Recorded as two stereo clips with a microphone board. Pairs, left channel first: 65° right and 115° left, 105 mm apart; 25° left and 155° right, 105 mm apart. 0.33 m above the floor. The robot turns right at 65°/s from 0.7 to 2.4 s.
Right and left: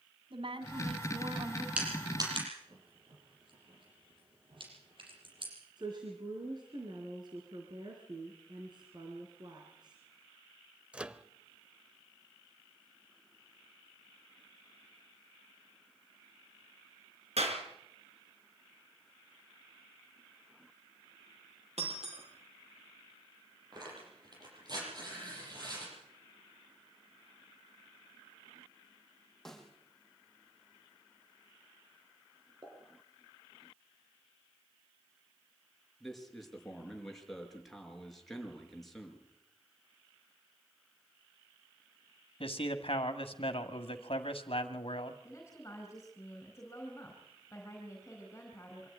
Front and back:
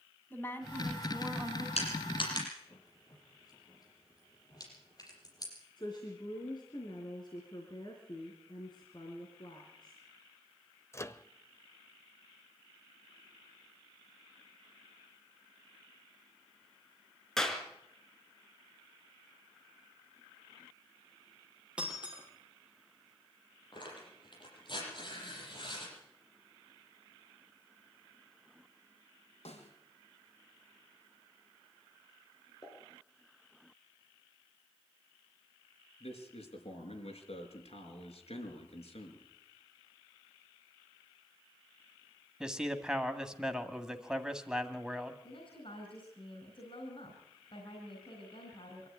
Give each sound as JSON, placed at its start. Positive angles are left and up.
{"t": 0.3, "sound": "a woman speaking", "azimuth_deg": 90, "distance_m": 2.5}
{"t": 1.8, "sound": "crushing", "azimuth_deg": 35, "distance_m": 7.0}
{"t": 5.8, "sound": "a woman speaking", "azimuth_deg": 70, "distance_m": 3.5}
{"t": 10.9, "sound": "a microwave", "azimuth_deg": 45, "distance_m": 0.8}
{"t": 17.4, "sound": "a clap", "azimuth_deg": 110, "distance_m": 4.0}
{"t": 21.8, "sound": "breaking glass", "azimuth_deg": 125, "distance_m": 5.0}
{"t": 23.7, "sound": "tearing paper", "azimuth_deg": 65, "distance_m": 8.0}
{"t": 29.4, "sound": "a snare drum", "azimuth_deg": 20, "distance_m": 4.0}
{"t": 32.6, "sound": "a pop", "azimuth_deg": 70, "distance_m": 6.0}
{"t": 36.0, "sound": "a man speaking", "azimuth_deg": 20, "distance_m": 5.0}
{"t": 42.4, "sound": "a man speaking", "azimuth_deg": -75, "distance_m": 2.0}
{"t": 45.2, "sound": "a woman speaking", "azimuth_deg": -5, "distance_m": 4.0}